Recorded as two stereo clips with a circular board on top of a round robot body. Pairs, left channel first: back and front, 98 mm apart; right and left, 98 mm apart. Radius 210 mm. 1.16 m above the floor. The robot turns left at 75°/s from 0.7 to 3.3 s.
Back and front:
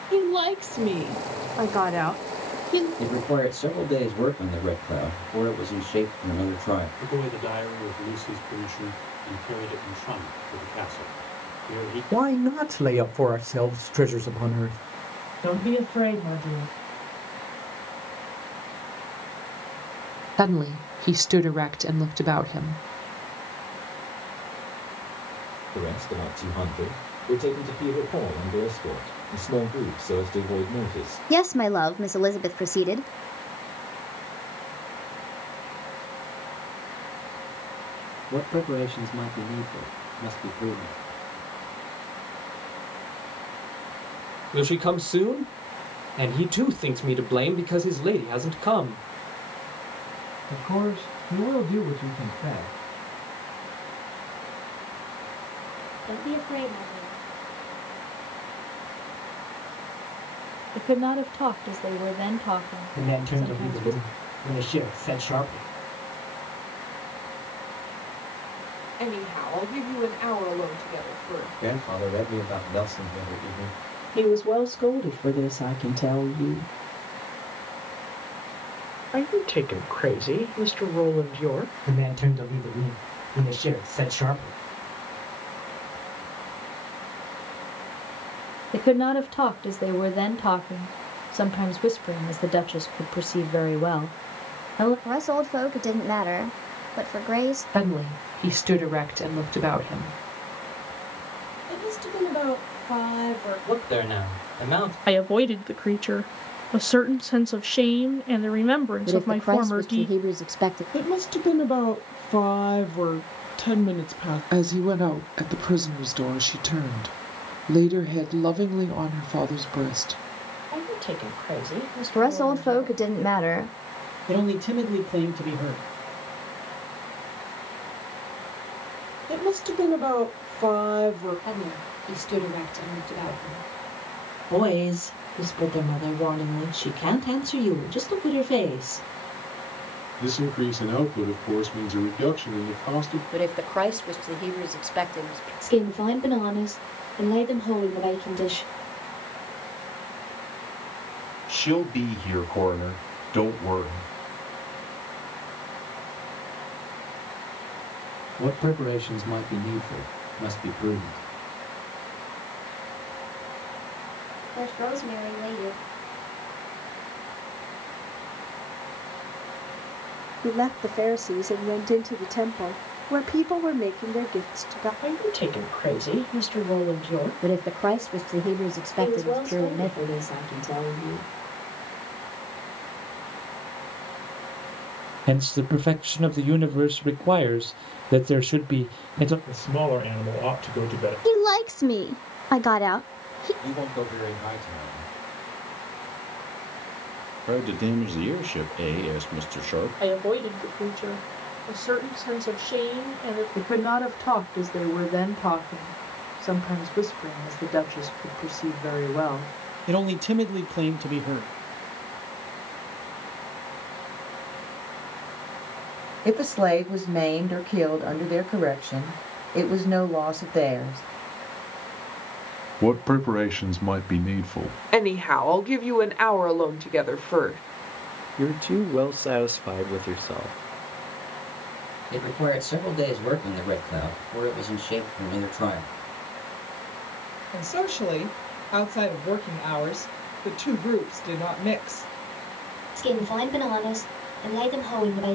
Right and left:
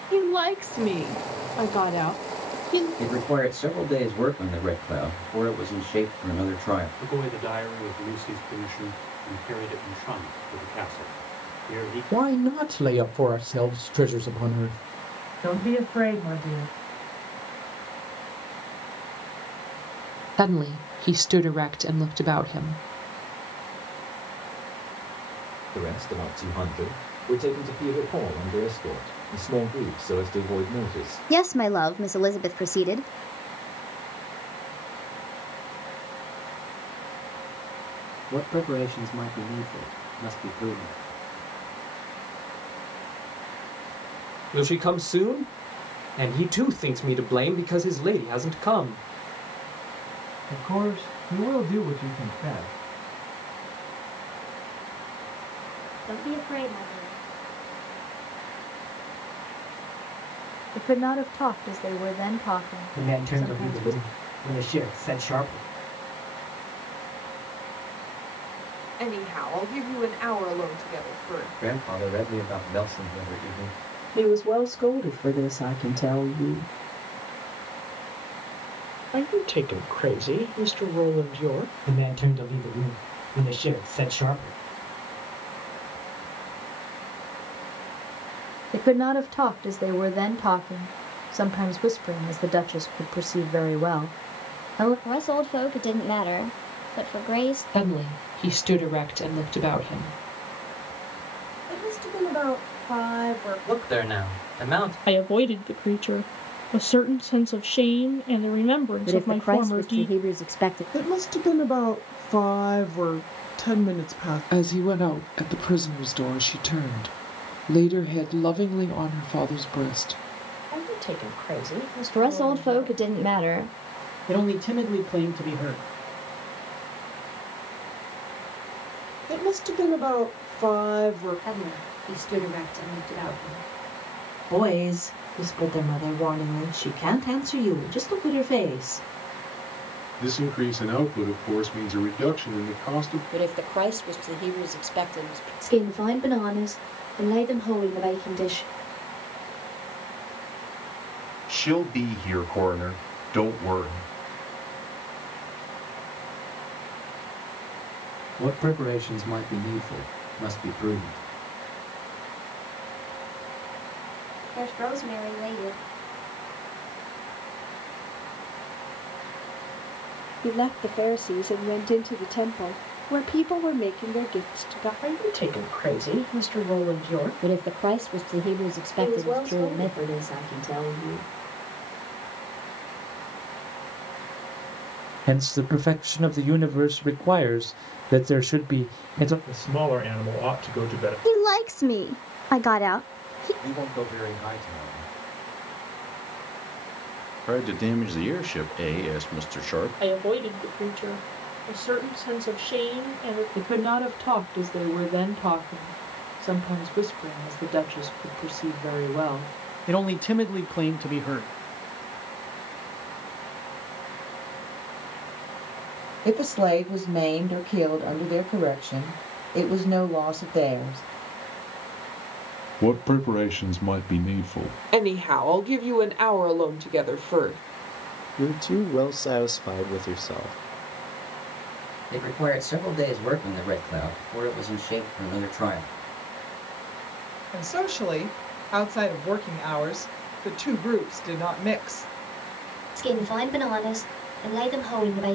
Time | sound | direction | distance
0.1 | a woman speaking | 20° left | 0.9 m
3.0 | a man speaking | 150° right | 2.5 m
7.0 | a man speaking | 165° right | 3.5 m
12.1 | a man speaking | 60° left | 0.9 m
15.4 | a woman speaking | 165° right | 3.5 m
20.4 | a woman speaking | 50° left | 0.7 m
25.8 | a man speaking | 170° left | 1.6 m
31.3 | a woman speaking | 135° right | 0.7 m
38.3 | a man speaking | 150° right | 3.5 m
44.5 | a man speaking | 35° left | 1.3 m
50.5 | a man speaking | 160° left | 2 m
56.1 | a woman speaking | 170° right | 3 m
60.8 | a woman speaking | 30° right | 0.6 m
63.0 | a man speaking | 155° right | 3.5 m
69.0 | a woman speaking | straight behind | 2 m
71.6 | a man speaking | 165° right | 1.5 m
74.2 | a woman speaking | 150° right | 3 m
79.1 | a woman speaking | 105° left | 1.2 m
81.9 | a man speaking | 55° left | 1.9 m
88.7 | a woman speaking | 145° left | 0.9 m
95.0 | a woman speaking | 60° right | 0.7 m
97.7 | a woman speaking | 70° right | 0.9 m
101.7 | a woman speaking | 165° left | 2.0 m
103.7 | a man speaking | straight behind | 3.5 m
105.1 | a woman speaking | 90° right | 0.5 m
109.1 | a woman speaking | 30° right | 0.5 m
110.9 | a woman speaking | 145° right | 0.5 m
114.5 | a woman speaking | 50° right | 0.7 m
120.7 | a woman speaking | 35° left | 1.8 m
122.2 | a woman speaking | 120° left | 0.7 m
124.3 | a man speaking | 10° left | 1.1 m
129.3 | a woman speaking | 40° left | 1.7 m
131.4 | a woman speaking | 160° right | 3.5 m
134.5 | a woman speaking | 155° right | 2.5 m
140.2 | a man speaking | 170° right | 2.5 m
143.3 | a woman speaking | 80° left | 1.1 m
145.6 | a woman speaking | 175° left | 2 m
151.5 | a man speaking | 175° right | 2.5 m
158.4 | a man speaking | 150° right | 3.5 m
164.6 | a woman speaking | 175° right | 4 m
170.4 | a woman speaking | 55° right | 0.8 m
175.0 | a woman speaking | 160° right | 3 m
177.4 | a woman speaking | 65° left | 0.7 m
179.0 | a woman speaking | 160° left | 1.6 m
185.3 | a man speaking | 35° left | 0.7 m
189.5 | a man speaking | straight behind | 3 m
191.2 | a woman speaking | 140° right | 0.7 m
193.6 | a man speaking | 150° right | 2 m
197.5 | a man speaking | straight ahead | 0.6 m
200.0 | a woman speaking | 50° left | 1.4 m
203.6 | a woman speaking | 120° left | 1.0 m
209.9 | a man speaking | 15° right | 0.6 m
216.2 | a woman speaking | 60° left | 1.7 m
222.8 | a man speaking | 100° right | 0.5 m
224.9 | a woman speaking | 100° left | 1.0 m
228.4 | a man speaking | 65° right | 0.7 m
232.1 | a man speaking | 150° right | 3.5 m
237.5 | a woman speaking | straight behind | 1.7 m
243.0 | a woman speaking | straight behind | 3.5 m